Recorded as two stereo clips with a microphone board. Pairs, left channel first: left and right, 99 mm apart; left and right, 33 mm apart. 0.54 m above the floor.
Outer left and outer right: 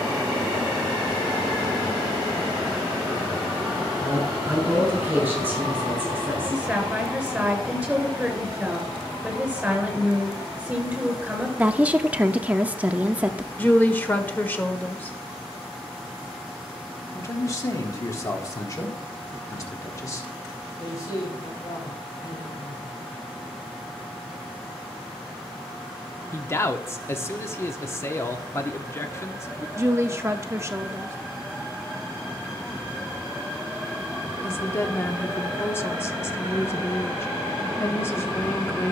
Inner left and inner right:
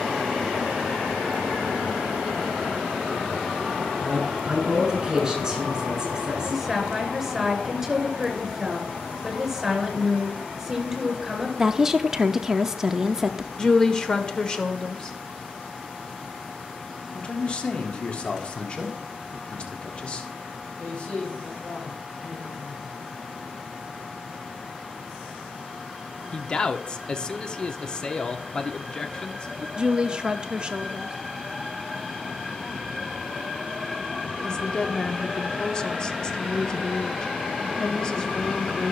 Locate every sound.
4.0 s a woman speaking: 15° right (ahead or behind), 6.5 m
6.4 s a woman speaking: 10° right (ahead or behind), 2.5 m
11.6 s a woman speaking: 15° right (ahead or behind), 0.7 m
13.6 s a woman speaking: 20° left (ahead or behind), 1.5 m
17.1 s a man speaking: 35° left (ahead or behind), 1.5 m
20.8 s a man speaking: 35° left (ahead or behind), 5 m
26.3 s a man speaking: 30° left (ahead or behind), 0.8 m
29.8 s a woman speaking: 30° right (ahead or behind), 0.7 m
34.4 s a woman speaking: 25° left (ahead or behind), 0.8 m